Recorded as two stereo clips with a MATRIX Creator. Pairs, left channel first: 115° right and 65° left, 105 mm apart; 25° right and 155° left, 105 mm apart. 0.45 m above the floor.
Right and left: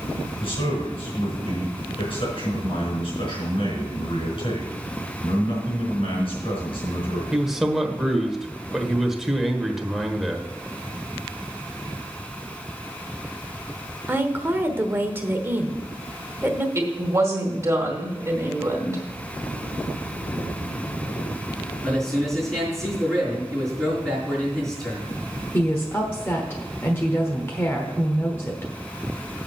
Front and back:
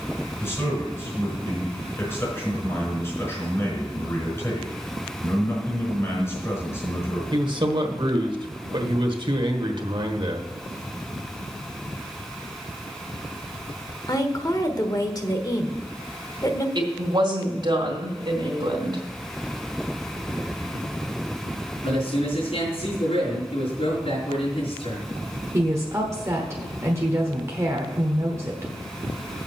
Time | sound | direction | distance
0.4 | a man speaking | 85° right | 4.5 m
7.3 | a man speaking | 155° left | 1.3 m
14.1 | a woman speaking | 10° left | 1.1 m
16.8 | a woman speaking | 125° left | 1.8 m
21.8 | a man speaking | 25° right | 4.5 m
25.5 | a woman speaking | 160° right | 1.1 m